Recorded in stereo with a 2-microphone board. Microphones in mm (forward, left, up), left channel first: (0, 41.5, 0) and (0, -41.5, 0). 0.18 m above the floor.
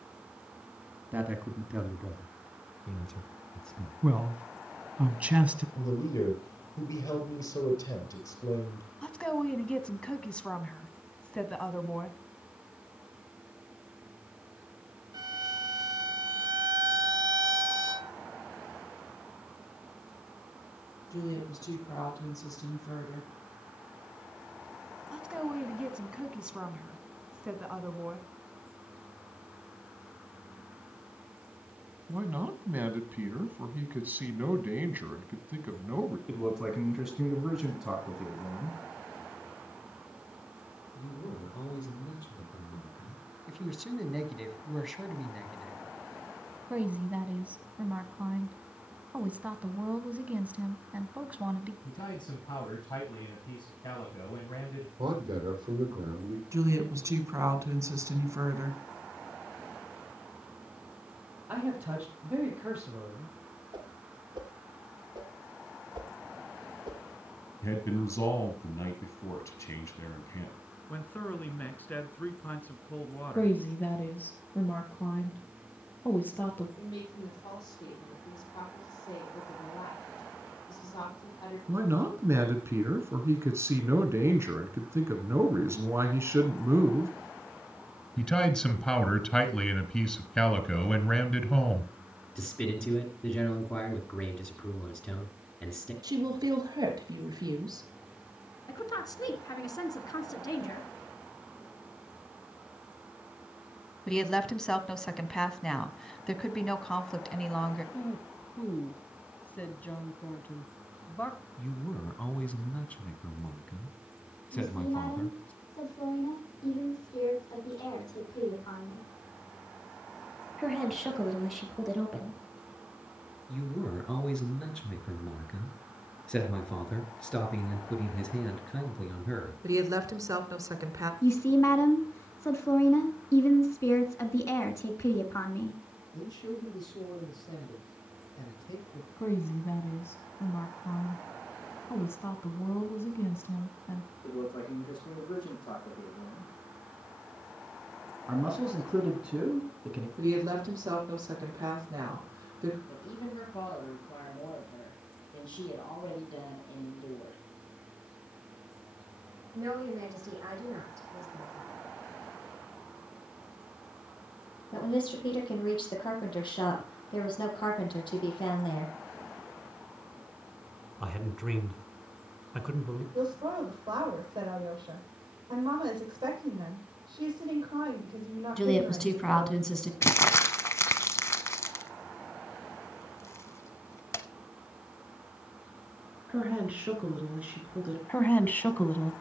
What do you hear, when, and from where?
1.1 s a man speaking: 20° right (ahead or behind), 1.6 m; by 3.9 s 10° left (ahead or behind), 2 m
4.0 s a man speaking: 15° right (ahead or behind), 1.0 m
5.8 s a man speaking: 50° left (ahead or behind), 3 m
9.0 s a woman speaking: 15° left (ahead or behind), 1.0 m
15.1 s a violin: 55° right (ahead or behind), 0.6 m
21.1 s a woman speaking: 50° left (ahead or behind), 5 m
25.1 s a woman speaking: 10° right (ahead or behind), 1.2 m
32.1 s a man speaking: 20° right (ahead or behind), 1.3 m
36.3 s a man speaking: 5° right (ahead or behind), 2.0 m
41.0 s a man speaking: 65° left (ahead or behind), 5.5 m
43.5 s a man speaking: centre (ahead or behind), 1.4 m
46.7 s a woman speaking: 20° right (ahead or behind), 1.0 m
51.8 s a man speaking: 75° left (ahead or behind), 8.5 m
55.0 s a man speaking: 70° right (ahead or behind), 5.5 m
56.5 s a woman speaking: 40° right (ahead or behind), 1.9 m
61.5 s a man speaking: 20° right (ahead or behind), 5 m
63.7 s a whoosh: 75° right (ahead or behind), 1.9 m
67.6 s a man speaking: 40° left (ahead or behind), 3 m
70.9 s a man speaking: 25° left (ahead or behind), 1.7 m
73.3 s a woman speaking: 25° left (ahead or behind), 3.5 m
76.8 s a woman speaking: 75° left (ahead or behind), 8 m
81.7 s a man speaking: 35° right (ahead or behind), 1.5 m
88.2 s a man speaking: 10° left (ahead or behind), 1.8 m
92.3 s a man speaking: 25° left (ahead or behind), 2 m
96.0 s a woman speaking: 55° right (ahead or behind), 3 m
98.7 s a woman speaking: 55° left (ahead or behind), 2 m
104.1 s a woman speaking: 10° left (ahead or behind), 1.0 m
107.9 s a woman speaking: 20° left (ahead or behind), 1.0 m
111.6 s a man speaking: 20° left (ahead or behind), 1.4 m
114.5 s a woman speaking: 60° left (ahead or behind), 8.5 m
120.6 s a woman speaking: centre (ahead or behind), 3.5 m
123.5 s a man speaking: 10° left (ahead or behind), 3.5 m
129.6 s a woman speaking: 45° right (ahead or behind), 1.7 m
131.2 s a woman speaking: 35° left (ahead or behind), 2 m
136.1 s a man speaking: 60° left (ahead or behind), 5 m
139.2 s a woman speaking: 30° left (ahead or behind), 1.2 m
144.2 s a man speaking: 80° left, 8.5 m
148.3 s a man speaking: 10° right (ahead or behind), 2 m
150.2 s a woman speaking: 45° right (ahead or behind), 7 m
152.9 s a man speaking: 70° left (ahead or behind), 4 m
159.5 s a woman speaking: 40° right (ahead or behind), 7 m
164.7 s a woman speaking: 80° left, 5 m
171.0 s a man speaking: centre (ahead or behind), 1.7 m
173.1 s a woman speaking: 65° right (ahead or behind), 6.5 m
178.6 s a woman speaking: 5° left (ahead or behind), 1.5 m
180.0 s crumpling: 35° left (ahead or behind), 0.6 m
186.3 s a woman speaking: 15° right (ahead or behind), 3 m
188.1 s a woman speaking: 25° left (ahead or behind), 1.2 m